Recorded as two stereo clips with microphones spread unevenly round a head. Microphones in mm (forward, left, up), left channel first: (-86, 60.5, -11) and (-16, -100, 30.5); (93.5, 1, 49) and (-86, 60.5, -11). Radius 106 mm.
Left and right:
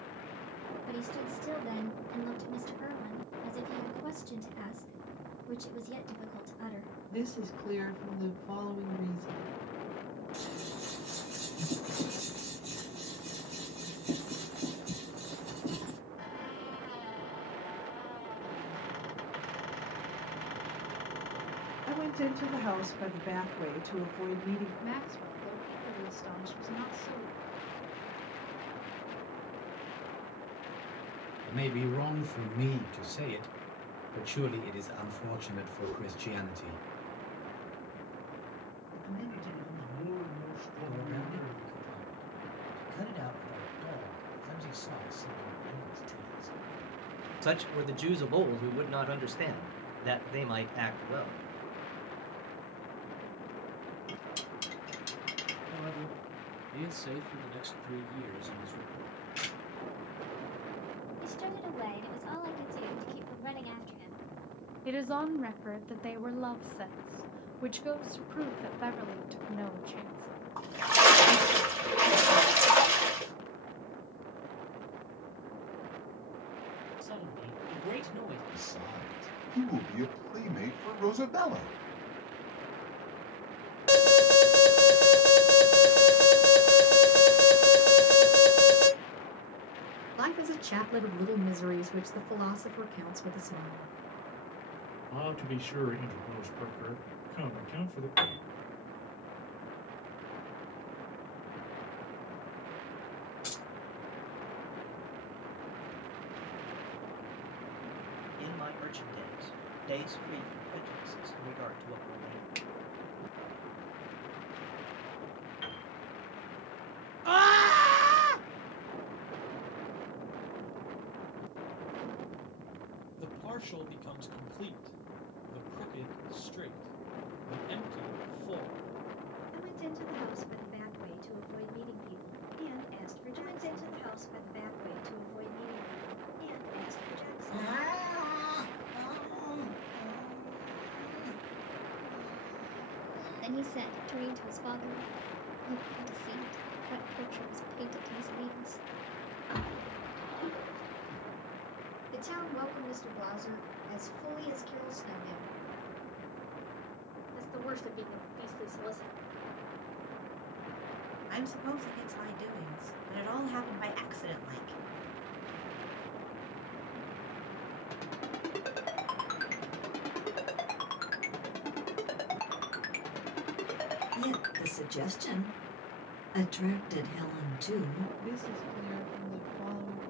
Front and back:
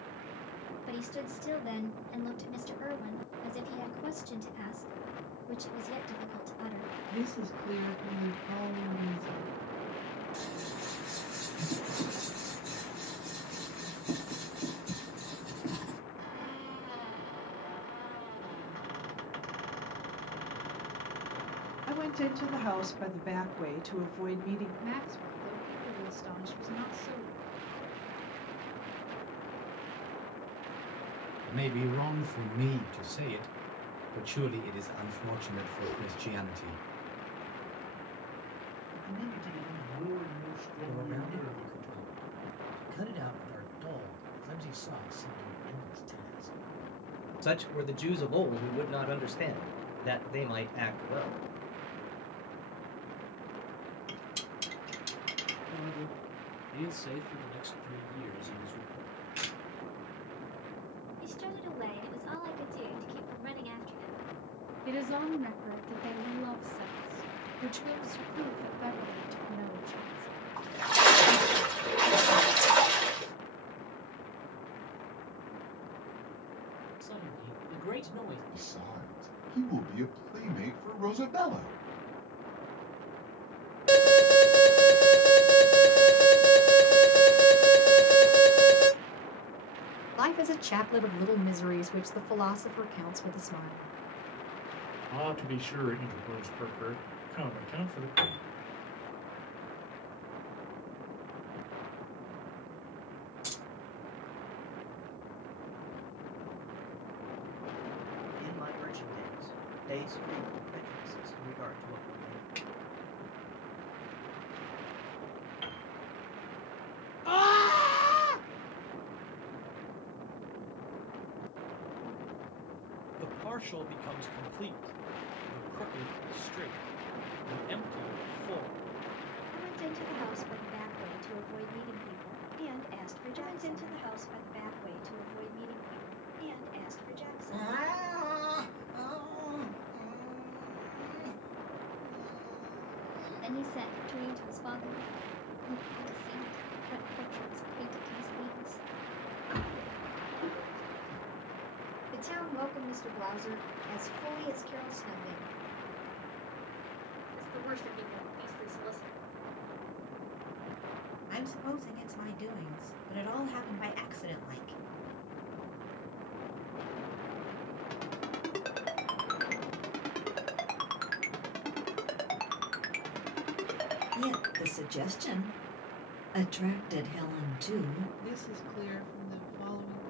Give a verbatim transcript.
But he stood still then and looked at Mr. Irwine, as if he had a question to ask, which it was yet difficult to utter. This is clear through the following reason. I went into the house by the back way to avoid meeting Maxwell, though equally astonished, was not sober. It may be wrong for me to say it, but surely it is unfortunate for Christianity. The commander getting more and more strong. Or around it, to cut it out with our dull, flimsy saw something endless task. Such were the Jews of old who would not understand, that they might act well. However, he is safe for the next three years in his report. We started away, and it was all I could do to keep from running after him. It is on record that they were love sets, which goes to prove that Beverly took no chances. Suddenly, a great noise. Besides, he will be a playmate for Rosabella. Life is a chaplet of little miseries which the philosopher counts with a smile. Ah, to be sure, interposed Parker. Come, account for the pain. In my merchant days, days free from prejudices in regard to what one may... The partial becomes complete, the crooked straight, the empty full. I went into the house by the back way to avoid meeting people, and asked for Jackson. I went into the house by the back way to avoid meeting people, and asked for Jackson. Then he said, turning to his father, "You've been deceived. That portrait was painted to mislead us." The town welcomed Mister Blauser as fully as Carol Snow did. That's the worst of being a beastly solicitor. I'm supposing it's my doings, that it all happened by accident like. Yet the suggestion attracted Helen too. This is clear from the following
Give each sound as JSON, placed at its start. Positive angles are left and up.
{"t": 0.9, "sound": "a woman speaking", "azimuth_deg": 45, "distance_m": 1.3}
{"t": 7.1, "sound": "a woman speaking", "azimuth_deg": -160, "distance_m": 1.3}
{"t": 10.3, "sound": "scissors", "azimuth_deg": -125, "distance_m": 1.2}
{"t": 16.2, "sound": "a squeak", "azimuth_deg": 110, "distance_m": 1.4}
{"t": 21.9, "sound": "a woman speaking", "azimuth_deg": -160, "distance_m": 0.7}
{"t": 24.8, "sound": "a woman speaking", "azimuth_deg": 130, "distance_m": 0.7}
{"t": 31.5, "sound": "a man speaking", "azimuth_deg": 145, "distance_m": 1.0}
{"t": 35.8, "sound": "a whoosh", "azimuth_deg": 25, "distance_m": 1.4}
{"t": 38.9, "sound": "a man speaking", "azimuth_deg": 100, "distance_m": 1.0}
{"t": 40.9, "sound": "a man speaking", "azimuth_deg": 145, "distance_m": 1.0}
{"t": 47.4, "sound": "a man speaking", "azimuth_deg": -70, "distance_m": 0.5}
{"t": 54.1, "sound": "cutlery clinking", "azimuth_deg": 100, "distance_m": 1.3}
{"t": 55.7, "sound": "a man speaking", "azimuth_deg": -80, "distance_m": 1.0}
{"t": 58.9, "sound": "a camera shutter", "azimuth_deg": 80, "distance_m": 1.2}
{"t": 61.2, "sound": "a woman speaking", "azimuth_deg": -175, "distance_m": 1.4}
{"t": 64.8, "sound": "a woman speaking", "azimuth_deg": -150, "distance_m": 0.6}
{"t": 70.6, "sound": "a splash", "azimuth_deg": -150, "distance_m": 1.1}
{"t": 77.0, "sound": "a man speaking", "azimuth_deg": -105, "distance_m": 0.7}
{"t": 78.5, "sound": "a man speaking", "azimuth_deg": -145, "distance_m": 1.2}
{"t": 83.9, "sound": "an alarm", "azimuth_deg": 170, "distance_m": 1.6}
{"t": 90.2, "sound": "a woman speaking", "azimuth_deg": -25, "distance_m": 0.5}
{"t": 95.1, "sound": "a man speaking", "azimuth_deg": 80, "distance_m": 1.2}
{"t": 98.2, "sound": "a piano", "azimuth_deg": -165, "distance_m": 1.3}
{"t": 103.4, "sound": "keys jangling", "azimuth_deg": 85, "distance_m": 1.2}
{"t": 108.4, "sound": "a man speaking", "azimuth_deg": -130, "distance_m": 0.6}
{"t": 112.5, "sound": "a finger snap", "azimuth_deg": -95, "distance_m": 0.7}
{"t": 115.6, "sound": "a piano", "azimuth_deg": 105, "distance_m": 1.2}
{"t": 117.2, "sound": "a scream", "azimuth_deg": -90, "distance_m": 0.6}
{"t": 123.2, "sound": "a man speaking", "azimuth_deg": 80, "distance_m": 0.6}
{"t": 129.5, "sound": "a woman speaking", "azimuth_deg": 70, "distance_m": 0.7}
{"t": 133.3, "sound": "a woman speaking", "azimuth_deg": 110, "distance_m": 1.3}
{"t": 137.5, "sound": "crying", "azimuth_deg": 130, "distance_m": 1.1}
{"t": 143.4, "sound": "a woman speaking", "azimuth_deg": -120, "distance_m": 0.6}
{"t": 149.5, "sound": "a splash", "azimuth_deg": 160, "distance_m": 1.1}
{"t": 152.1, "sound": "a woman speaking", "azimuth_deg": 85, "distance_m": 1.0}
{"t": 157.3, "sound": "a woman speaking", "azimuth_deg": 175, "distance_m": 1.1}
{"t": 161.3, "sound": "a woman speaking", "azimuth_deg": -75, "distance_m": 0.8}
{"t": 167.9, "sound": "a ringtone", "azimuth_deg": 25, "distance_m": 0.6}
{"t": 174.2, "sound": "a woman speaking", "azimuth_deg": 115, "distance_m": 1.0}
{"t": 178.2, "sound": "a woman speaking", "azimuth_deg": 20, "distance_m": 0.8}